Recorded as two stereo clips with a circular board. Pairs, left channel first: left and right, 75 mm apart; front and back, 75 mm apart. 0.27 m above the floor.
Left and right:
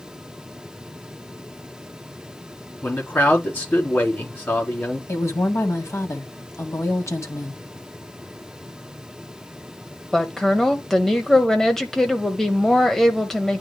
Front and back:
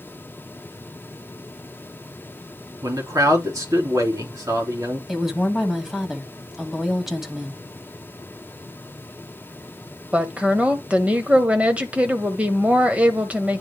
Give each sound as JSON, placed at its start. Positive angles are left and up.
{"t": 2.8, "sound": "a man speaking", "azimuth_deg": 150, "distance_m": 3.5}
{"t": 5.1, "sound": "a woman speaking", "azimuth_deg": 95, "distance_m": 1.8}
{"t": 10.1, "sound": "a woman speaking", "azimuth_deg": 160, "distance_m": 1.2}